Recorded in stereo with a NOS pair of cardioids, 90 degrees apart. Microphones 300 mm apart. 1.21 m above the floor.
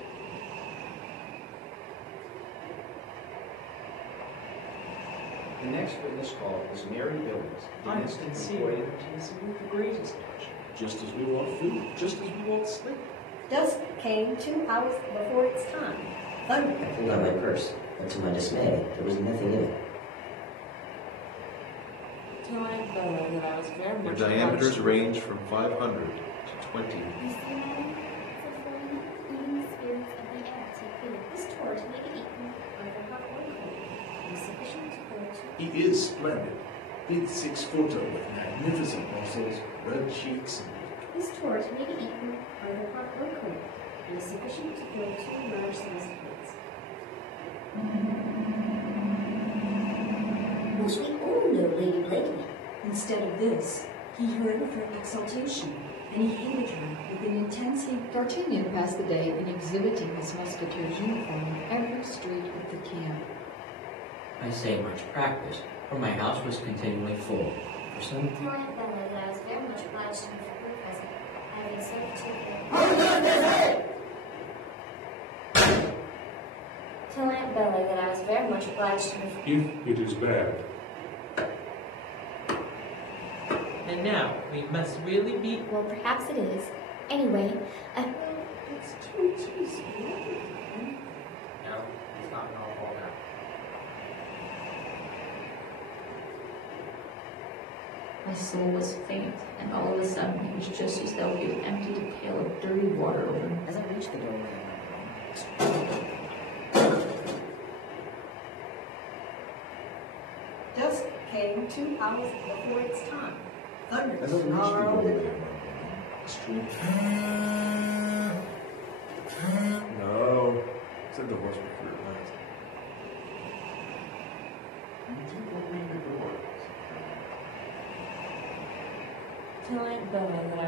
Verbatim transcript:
The next witness call is Mary Billings, dentist employed with the greatest pleasure. Just as we want food, just as we want sleep. Dusk came two hours before its time. Thunder. I pulled out my purse, but to my dismay, there was nothing in it. To my fellow that I was very much. Their diameters range from five hundred to twenty. You see, madam, it's a flowing, even spirits of the air take food. This torch may be eaten over hot oil. Insufficient to go to. He is splendid. Big six-footer with magnificent muscles, red cheeks, and this torch may be eaten over hot or cold, and is sufficient to fill two large-sized plates. Which we all know Lady Blakeney. Instead of this, he heard of her exaltation, and he hated her with an intense hate. D'Artagnan passed the day in exhibiting his musketeer's uniform in every street of the camp. I say much practice, for my house was continually full. For some time, fellow that I was very much obliged to him for her present, having so particular. Tell Aunt Bella that I was very much obliged to her. If it is bad. And now, we must really be... Well, perhaps it is. Anyway, I... It's too cheesy. No, it's not an awful now. My soul was faint, and all of a sudden it was just as though he had emptied a pail of dirty water over me. As I reached the doorway, dusk came two hours before its time. Thunder snarled at the street. No, said the horse before it last. You do open the door. Tell Aunt Bella that I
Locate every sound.
5.6 s a man speaking: 15° left, 0.8 m
7.8 s a woman speaking: 40° left, 1.4 m
10.8 s a man speaking: 40° left, 0.7 m
13.5 s a woman speaking: straight ahead, 0.8 m
16.8 s a man speaking: 35° left, 1.0 m
22.4 s a woman speaking: 15° left, 0.6 m
24.0 s a man speaking: 70° left, 0.6 m
27.2 s a woman speaking: 30° left, 0.5 m
31.3 s a woman speaking: 25° left, 1.5 m
35.6 s a man speaking: 70° left, 0.8 m
41.1 s a woman speaking: 45° left, 0.7 m
47.7 s typing on a keyboard: 60° left, 1.7 m
50.8 s a woman speaking: 20° left, 1.6 m
52.8 s a woman speaking: 35° left, 0.8 m
58.1 s a woman speaking: 15° left, 0.6 m
64.4 s a man speaking: 35° left, 1.5 m
68.3 s a woman speaking: 70° left, 1.8 m
72.7 s a shout: 10° left, 1.1 m
75.5 s a gunshot: 25° left, 1.3 m
77.1 s a woman speaking: 40° left, 1.5 m
79.5 s a man speaking: 25° left, 0.7 m
81.4 s chopping: 50° left, 1.2 m
83.9 s a woman speaking: straight ahead, 0.7 m
85.7 s a woman speaking: straight ahead, 0.6 m
88.2 s a woman speaking: 25° left, 0.8 m
91.6 s a man speaking: 70° left, 1.7 m
98.2 s a woman speaking: 30° left, 1.0 m
103.7 s a man speaking: 40° left, 0.5 m
105.6 s a thud: 55° left, 1.7 m
110.8 s a woman speaking: 50° left, 1.0 m
114.2 s a man speaking: 60° left, 1.3 m
116.7 s a phone buzzing: 30° left, 0.7 m
119.9 s a man speaking: 30° left, 0.5 m
125.1 s a man speaking: 40° left, 1.1 m
129.6 s a woman speaking: 20° right, 0.6 m